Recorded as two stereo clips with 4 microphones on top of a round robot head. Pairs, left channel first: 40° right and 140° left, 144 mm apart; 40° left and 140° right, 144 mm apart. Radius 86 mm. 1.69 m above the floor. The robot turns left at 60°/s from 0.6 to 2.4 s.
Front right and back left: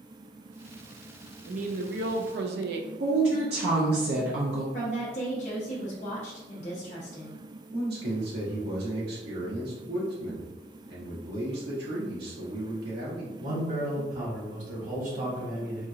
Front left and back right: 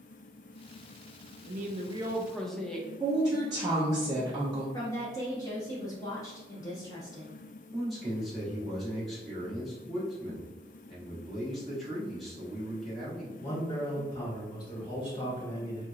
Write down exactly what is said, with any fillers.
I mean the real prosaic. Hold your tongue, said Uncle. From that day, Josie was watched and distrusted. Moonskin said he was an experienced woodsman and would blaze the trees so we would get out. One barrel of powder was their whole stock of ammunition.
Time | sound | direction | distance
1.5 | a woman speaking | 175° right | 0.6 m
3.0 | a woman speaking | 155° left | 0.6 m
4.7 | a woman speaking | 20° right | 0.8 m
7.7 | a man speaking | 130° left | 1.7 m
13.4 | a man speaking | 105° left | 1.6 m